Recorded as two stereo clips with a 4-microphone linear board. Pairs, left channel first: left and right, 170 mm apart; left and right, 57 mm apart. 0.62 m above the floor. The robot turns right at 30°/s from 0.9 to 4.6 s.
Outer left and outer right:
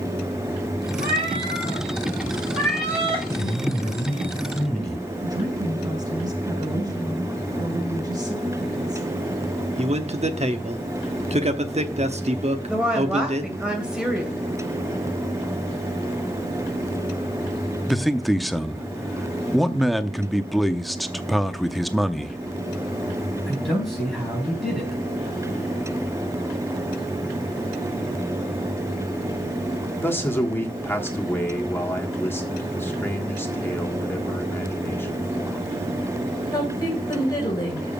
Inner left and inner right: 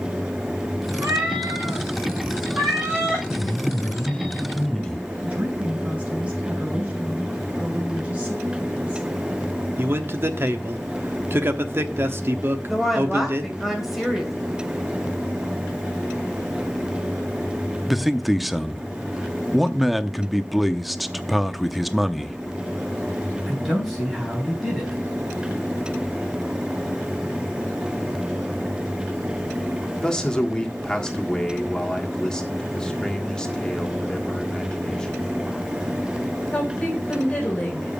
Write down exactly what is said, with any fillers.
He went to the table, took up a thick, dusty book, no, I'm opened laughing. it. I'm serious. Bethink thee, son, what man can be pleased to part with his money? I don't see how he did it. Thus has a week passed away while I have listened to the strangest tale whatever imagination. Complete the middling.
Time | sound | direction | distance
1.0 | a cat meowing | 100° right | 5 m
3.4 | a man speaking | 140° left | 2.5 m
5.2 | a woman speaking | 20° right (ahead or behind) | 4.5 m
9.8 | a man speaking | 40° right (ahead or behind) | 0.9 m
12.7 | a woman speaking | 5° right (ahead or behind) | 2.5 m
17.9 | a man speaking | centre (ahead or behind) | 0.6 m
23.5 | a man speaking | centre (ahead or behind) | 3.5 m
30.0 | a man speaking | 15° left (ahead or behind) | 1.5 m
36.5 | a woman speaking | 20° left (ahead or behind) | 2.5 m